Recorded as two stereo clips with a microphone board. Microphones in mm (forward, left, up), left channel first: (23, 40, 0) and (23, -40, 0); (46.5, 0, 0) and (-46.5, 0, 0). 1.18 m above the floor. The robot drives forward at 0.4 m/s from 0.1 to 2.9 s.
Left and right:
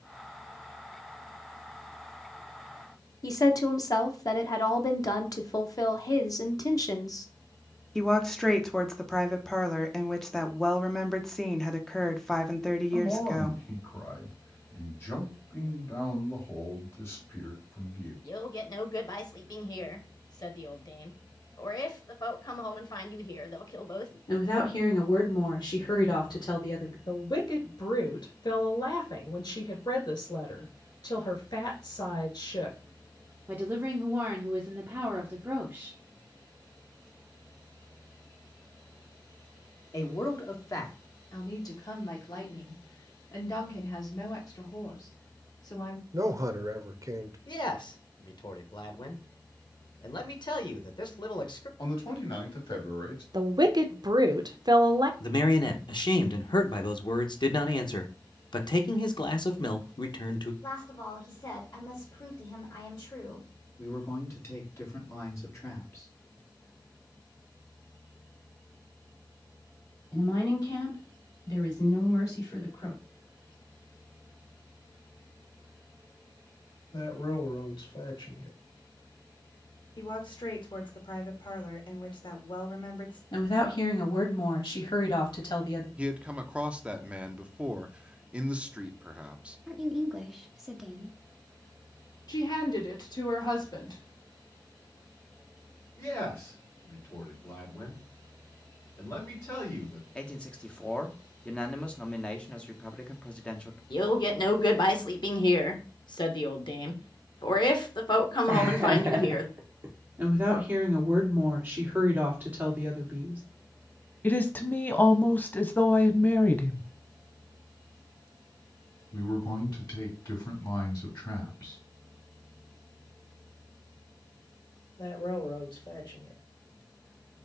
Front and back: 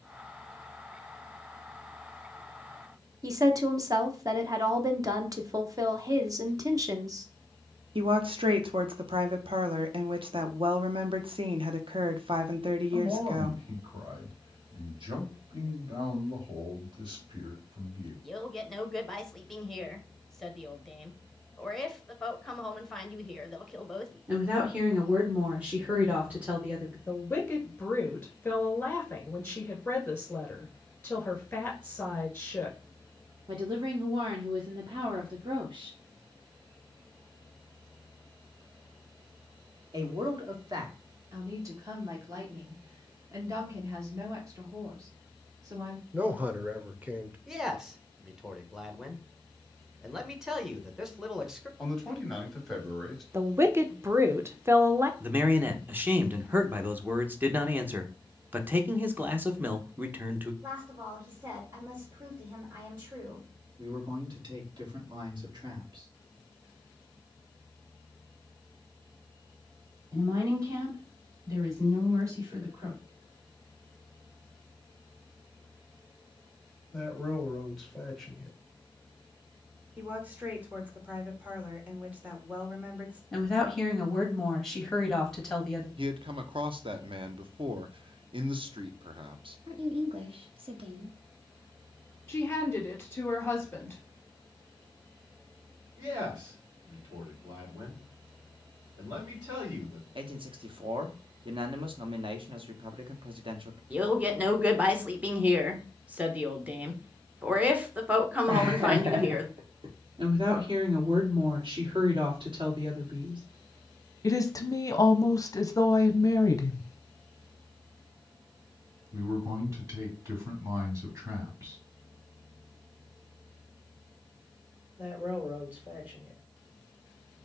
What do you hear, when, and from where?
3.2 s a woman speaking: 130° left, 0.8 m
8.0 s a woman speaking: 175° left, 0.7 m
12.9 s a man speaking: 150° left, 2.5 m
18.2 s a man speaking: 85° left, 1.1 m
24.3 s a woman speaking: 105° left, 1.1 m
27.1 s a woman speaking: 70° left, 2 m
33.5 s a woman speaking: 155° right, 0.8 m
39.9 s a man speaking: 135° left, 1.2 m
41.3 s a woman speaking: 125° left, 1.8 m
46.1 s a man speaking: 115° right, 0.7 m
47.5 s a man speaking: 95° left, 1.0 m
51.8 s a man speaking: 85° left, 1.9 m
53.3 s a woman speaking: 120° right, 0.6 m
55.2 s a man speaking: 110° left, 0.7 m
60.6 s a woman speaking: 135° left, 2.5 m
63.8 s a man speaking: 140° left, 2 m
70.1 s a woman speaking: 125° left, 3 m
76.9 s a man speaking: 85° left, 2 m
80.0 s a woman speaking: 105° left, 1.5 m
83.3 s a woman speaking: 85° left, 1.7 m
86.0 s a man speaking: 165° right, 0.7 m
89.7 s a woman speaking: straight behind, 1.1 m
92.3 s a woman speaking: 70° left, 1.9 m
96.0 s a man speaking: 135° left, 2.5 m
100.2 s a man speaking: 165° left, 1.0 m
103.9 s a man speaking: 105° left, 1.0 m
108.5 s laughter: 150° right, 1.0 m
110.2 s a woman speaking: 160° right, 2.5 m
114.2 s a woman speaking: 30° left, 0.6 m
119.1 s a man speaking: 125° left, 3 m
125.0 s a man speaking: 105° left, 2 m